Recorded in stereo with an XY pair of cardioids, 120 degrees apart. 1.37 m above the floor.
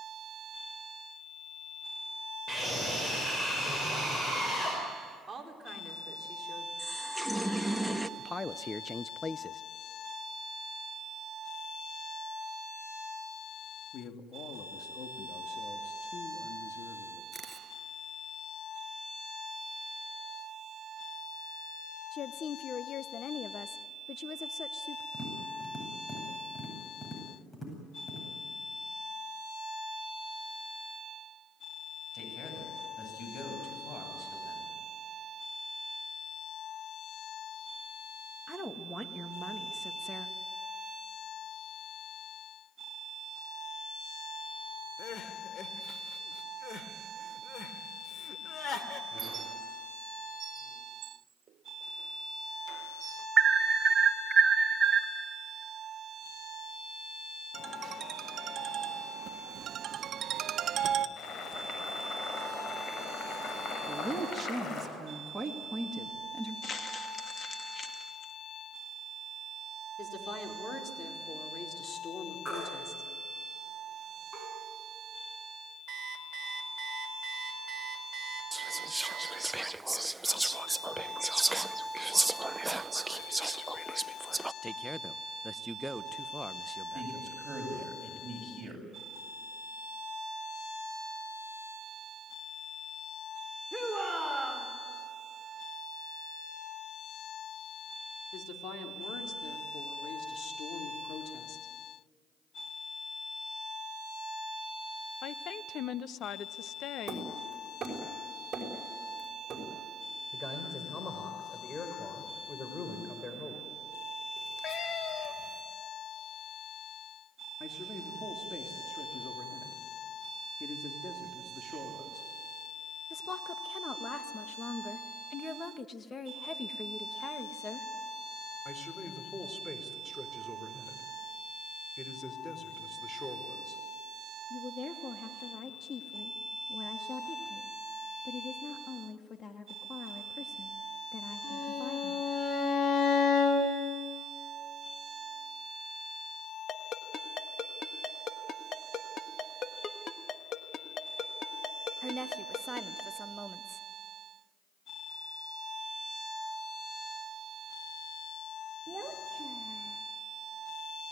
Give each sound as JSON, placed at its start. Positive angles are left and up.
{"t": 2.5, "sound": "a scream", "azimuth_deg": 15, "distance_m": 5.5}
{"t": 5.3, "sound": "a woman speaking", "azimuth_deg": -25, "distance_m": 4.5}
{"t": 6.8, "sound": "a running tap", "azimuth_deg": 0, "distance_m": 1.2}
{"t": 8.2, "sound": "a man speaking", "azimuth_deg": 20, "distance_m": 0.6}
{"t": 13.9, "sound": "a man speaking", "azimuth_deg": 55, "distance_m": 2.5}
{"t": 17.3, "sound": "a camera shutter", "azimuth_deg": 15, "distance_m": 4.0}
{"t": 22.1, "sound": "a woman speaking", "azimuth_deg": 45, "distance_m": 0.7}
{"t": 25.1, "sound": "tapping", "azimuth_deg": 15, "distance_m": 9.5}
{"t": 32.1, "sound": "a man speaking", "azimuth_deg": 45, "distance_m": 10.0}
{"t": 38.5, "sound": "a woman speaking", "azimuth_deg": 5, "distance_m": 2.0}
{"t": 45.0, "sound": "crying", "azimuth_deg": 50, "distance_m": 2.5}
{"t": 49.1, "sound": "a squeak", "azimuth_deg": -55, "distance_m": 0.9}
{"t": 53.4, "sound": "an alarm", "azimuth_deg": -30, "distance_m": 1.6}
{"t": 57.5, "sound": "a ringtone", "azimuth_deg": -55, "distance_m": 1.5}
{"t": 61.2, "sound": "boiling", "azimuth_deg": 45, "distance_m": 8.5}
{"t": 63.9, "sound": "a woman speaking", "azimuth_deg": -15, "distance_m": 3.0}
{"t": 66.6, "sound": "crumpling", "azimuth_deg": 40, "distance_m": 2.0}
{"t": 70.0, "sound": "a woman speaking", "azimuth_deg": 30, "distance_m": 5.0}
{"t": 72.5, "sound": "a baby crying", "azimuth_deg": 10, "distance_m": 7.5}
{"t": 75.9, "sound": "an alarm clock", "azimuth_deg": -45, "distance_m": 4.5}
{"t": 78.5, "sound": "whispering", "azimuth_deg": -10, "distance_m": 0.6}
{"t": 84.6, "sound": "a man speaking", "azimuth_deg": 0, "distance_m": 0.8}
{"t": 86.9, "sound": "a man speaking", "azimuth_deg": -25, "distance_m": 9.0}
{"t": 93.7, "sound": "a shout", "azimuth_deg": -5, "distance_m": 3.5}
{"t": 98.3, "sound": "a woman speaking", "azimuth_deg": 70, "distance_m": 3.5}
{"t": 105.2, "sound": "a woman speaking", "azimuth_deg": 60, "distance_m": 0.9}
{"t": 107.1, "sound": "hammering", "azimuth_deg": -35, "distance_m": 6.5}
{"t": 110.3, "sound": "a man speaking", "azimuth_deg": 25, "distance_m": 4.5}
{"t": 114.4, "sound": "a cat meowing", "azimuth_deg": 65, "distance_m": 2.5}
{"t": 117.6, "sound": "a man speaking", "azimuth_deg": 30, "distance_m": 3.5}
{"t": 123.1, "sound": "a woman speaking", "azimuth_deg": 30, "distance_m": 2.0}
{"t": 128.7, "sound": "a man speaking", "azimuth_deg": 5, "distance_m": 4.0}
{"t": 134.5, "sound": "a woman speaking", "azimuth_deg": 40, "distance_m": 2.0}
{"t": 141.4, "sound": "a violin", "azimuth_deg": 30, "distance_m": 8.5}
{"t": 146.7, "sound": "a ringtone", "azimuth_deg": 50, "distance_m": 1.3}
{"t": 152.0, "sound": "a woman speaking", "azimuth_deg": -15, "distance_m": 1.1}
{"t": 158.9, "sound": "a child speaking", "azimuth_deg": -25, "distance_m": 1.3}